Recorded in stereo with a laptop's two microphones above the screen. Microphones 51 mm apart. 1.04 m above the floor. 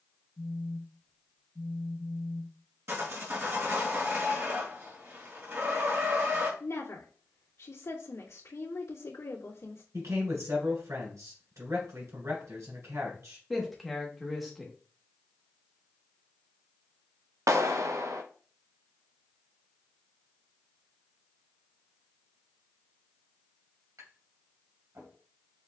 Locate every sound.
0.4 s a phone buzzing: 25° left (ahead or behind), 1.9 m
2.9 s sawing: 50° right (ahead or behind), 3 m
6.6 s a woman speaking: 85° left, 2.0 m
9.9 s a man speaking: 75° right (ahead or behind), 3.5 m
13.5 s a man speaking: 5° right (ahead or behind), 1.1 m
17.5 s a clap: 75° right (ahead or behind), 0.6 m
24.0 s tapping: 75° right (ahead or behind), 3 m